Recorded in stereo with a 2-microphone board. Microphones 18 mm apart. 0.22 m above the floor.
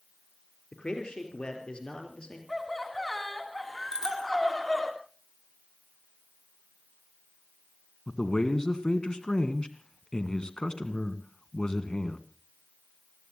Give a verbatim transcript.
The crater-shaped web is not the same. But the ways of fate are strange, and his customer was at hand.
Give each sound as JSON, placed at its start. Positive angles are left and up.
{"t": 0.7, "sound": "a man speaking", "side_deg": 65, "distance_m": 4.5}
{"t": 2.5, "sound": "laughter", "side_deg": 10, "distance_m": 2.5}
{"t": 3.9, "sound": "a bicycle bell", "side_deg": -40, "distance_m": 5.0}
{"t": 8.1, "sound": "a man speaking", "side_deg": 55, "distance_m": 1.7}